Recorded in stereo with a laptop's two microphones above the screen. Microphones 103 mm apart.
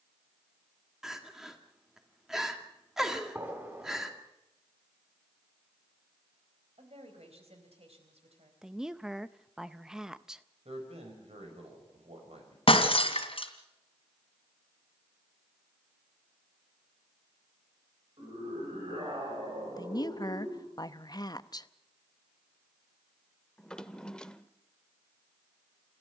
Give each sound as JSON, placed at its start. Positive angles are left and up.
{"t": 1.0, "sound": "crying", "side_deg": -5, "distance_m": 2.0}
{"t": 3.1, "sound": "a gunshot", "side_deg": -20, "distance_m": 6.5}
{"t": 6.8, "sound": "a woman speaking", "side_deg": -80, "distance_m": 4.5}
{"t": 8.6, "sound": "a woman speaking", "side_deg": -5, "distance_m": 0.5}
{"t": 10.7, "sound": "a man speaking", "side_deg": -80, "distance_m": 5.0}
{"t": 12.7, "sound": "breaking glass", "side_deg": 65, "distance_m": 2.5}
{"t": 18.2, "sound": "a scream", "side_deg": -60, "distance_m": 5.0}
{"t": 19.8, "sound": "a woman speaking", "side_deg": 40, "distance_m": 0.8}
{"t": 23.6, "sound": "a drawer", "side_deg": 10, "distance_m": 0.8}